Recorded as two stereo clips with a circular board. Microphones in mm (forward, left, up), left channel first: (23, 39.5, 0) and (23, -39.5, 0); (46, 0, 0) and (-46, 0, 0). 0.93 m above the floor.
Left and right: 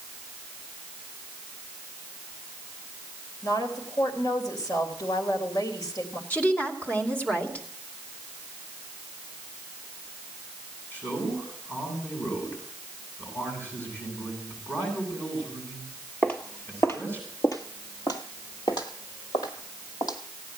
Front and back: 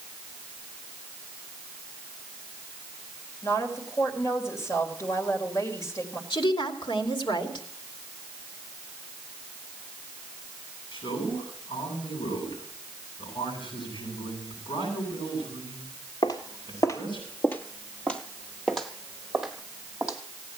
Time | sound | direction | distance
3.4 | a woman speaking | 55° left | 3.5 m
6.3 | a woman speaking | 20° left | 2.5 m
10.9 | a man speaking | 30° left | 9 m
16.2 | footsteps | 25° left | 1.5 m